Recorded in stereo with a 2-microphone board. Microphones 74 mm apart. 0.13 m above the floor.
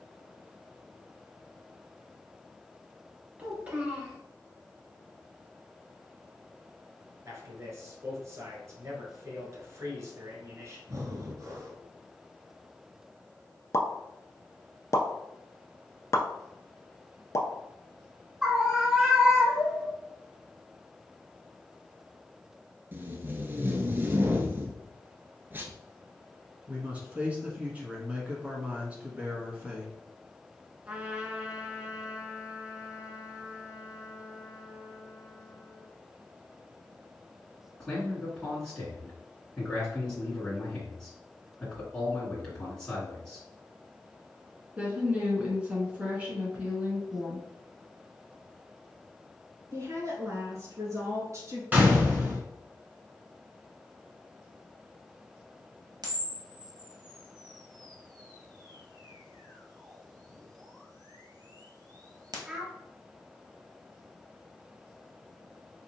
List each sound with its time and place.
3.4 s a child speaking: 20° right (ahead or behind), 1.4 m
7.2 s a man speaking: 40° right (ahead or behind), 1.4 m
10.9 s breathing: 45° right (ahead or behind), 0.8 m
13.7 s a pop: 45° left (ahead or behind), 0.5 m
18.4 s a scream: 10° right (ahead or behind), 1.2 m
22.9 s tape being pulled: 30° right (ahead or behind), 0.5 m
26.7 s a man speaking: 20° right (ahead or behind), 1.1 m
30.9 s a trumpet: 15° right (ahead or behind), 0.7 m
37.8 s a man speaking: 10° left (ahead or behind), 1.8 m
44.8 s a woman speaking: 20° right (ahead or behind), 1.3 m
49.7 s a woman speaking: 45° right (ahead or behind), 1.9 m
51.7 s a gunshot: 20° right (ahead or behind), 1.4 m
56.0 s a camera shutter: 60° right (ahead or behind), 1.1 m
62.5 s a child speaking: 10° right (ahead or behind), 1.6 m